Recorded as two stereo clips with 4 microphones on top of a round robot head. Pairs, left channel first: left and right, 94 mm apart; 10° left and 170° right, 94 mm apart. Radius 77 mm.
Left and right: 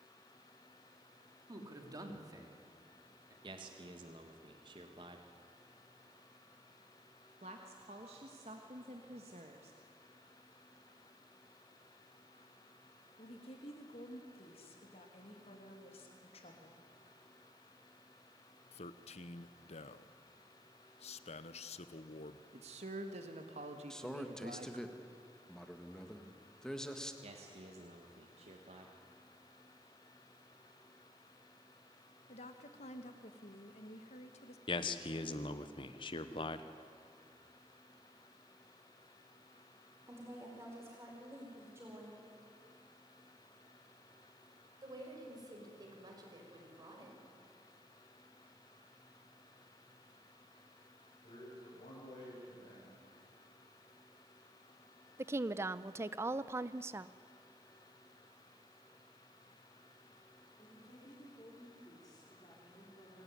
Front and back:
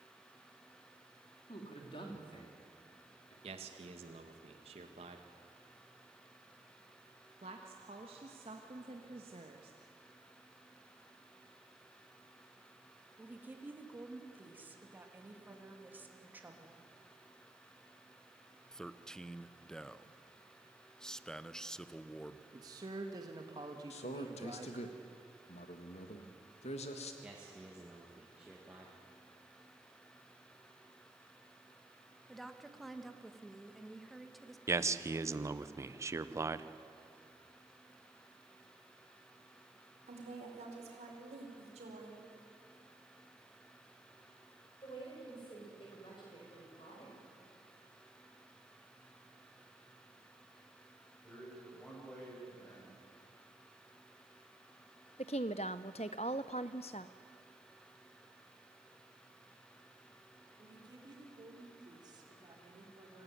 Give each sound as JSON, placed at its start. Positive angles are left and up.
{"t": 1.5, "sound": "a man speaking", "azimuth_deg": -40, "distance_m": 3.0}
{"t": 3.4, "sound": "a man speaking", "azimuth_deg": -140, "distance_m": 1.7}
{"t": 7.4, "sound": "a woman speaking", "azimuth_deg": -125, "distance_m": 1.4}
{"t": 13.2, "sound": "a woman speaking", "azimuth_deg": 120, "distance_m": 3.0}
{"t": 18.7, "sound": "a man speaking", "azimuth_deg": 95, "distance_m": 1.0}
{"t": 22.5, "sound": "a man speaking", "azimuth_deg": -110, "distance_m": 1.9}
{"t": 23.9, "sound": "a man speaking", "azimuth_deg": 5, "distance_m": 1.7}
{"t": 27.2, "sound": "a man speaking", "azimuth_deg": -85, "distance_m": 2.0}
{"t": 32.3, "sound": "a woman speaking", "azimuth_deg": 100, "distance_m": 1.6}
{"t": 34.7, "sound": "a man speaking", "azimuth_deg": 130, "distance_m": 1.1}
{"t": 40.1, "sound": "a woman speaking", "azimuth_deg": -160, "distance_m": 5.0}
{"t": 44.8, "sound": "a woman speaking", "azimuth_deg": -40, "distance_m": 5.5}
{"t": 51.2, "sound": "a man speaking", "azimuth_deg": 80, "distance_m": 8.0}
{"t": 55.2, "sound": "a woman speaking", "azimuth_deg": -30, "distance_m": 0.6}
{"t": 60.6, "sound": "a woman speaking", "azimuth_deg": 145, "distance_m": 5.5}